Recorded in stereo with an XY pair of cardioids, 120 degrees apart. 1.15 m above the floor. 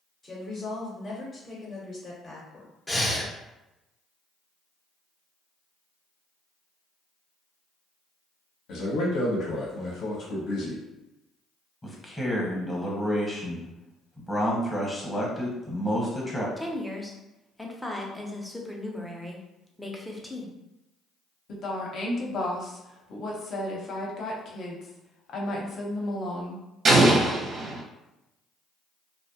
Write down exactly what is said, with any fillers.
She had resolved never to take another step backward. As I went down the drive, my thoughts were busy. With care and deliberation, the brown thrush selected the most attractive. Ten years, and five as a supernumerary, make fifteen. The thar ain't a boss, but what said if I'd got kids, I might send them along.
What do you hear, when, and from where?
0.2 s a woman speaking: 25° left, 0.7 m
2.9 s breathing: 10° left, 0.5 m
8.7 s a man speaking: 70° left, 0.8 m
11.8 s a man speaking: 10° left, 0.9 m
16.6 s a woman speaking: straight ahead, 0.5 m
21.5 s a woman speaking: 45° left, 0.7 m
26.9 s an explosion: 45° right, 0.6 m